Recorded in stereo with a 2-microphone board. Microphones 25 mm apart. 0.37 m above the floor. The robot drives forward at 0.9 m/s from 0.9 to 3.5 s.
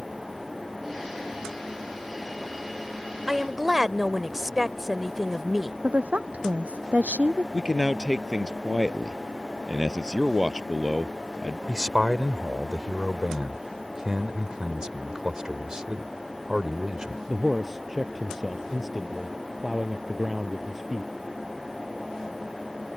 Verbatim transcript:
I am glad no one expects anything of me. So the fact was that she was... We can now take things quietly. And as it's your watch below, I'd... He spied in hall the hero band, kin and clansmen clustered asleep. Hardy legion. The horse checked himself instantly, plowing up the ground with his feet.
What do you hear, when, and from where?
3.3 s a woman speaking: 10° right (ahead or behind)
5.8 s a woman speaking: 80° right
7.5 s a man speaking: 30° right (ahead or behind)
11.7 s a man speaking: 30° right (ahead or behind)
17.3 s a man speaking: 10° right (ahead or behind)